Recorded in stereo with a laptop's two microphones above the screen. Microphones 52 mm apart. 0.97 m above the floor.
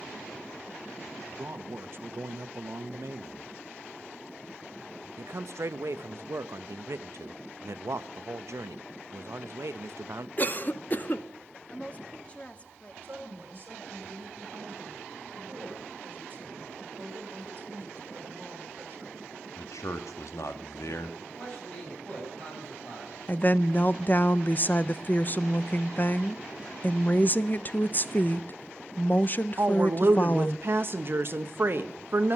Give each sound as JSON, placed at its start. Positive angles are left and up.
{"t": 1.4, "sound": "a man speaking", "side_deg": -50, "distance_m": 1.1}
{"t": 5.2, "sound": "a man speaking", "side_deg": -65, "distance_m": 0.6}
{"t": 10.4, "sound": "a cough", "side_deg": 40, "distance_m": 1.3}
{"t": 11.7, "sound": "a woman speaking", "side_deg": 25, "distance_m": 1.7}
{"t": 13.0, "sound": "a woman speaking", "side_deg": -40, "distance_m": 5.0}
{"t": 19.6, "sound": "a man speaking", "side_deg": 80, "distance_m": 1.4}
{"t": 21.2, "sound": "a man speaking", "side_deg": 20, "distance_m": 7.0}
{"t": 23.3, "sound": "a woman speaking", "side_deg": 40, "distance_m": 0.5}
{"t": 29.6, "sound": "a woman speaking", "side_deg": -45, "distance_m": 1.0}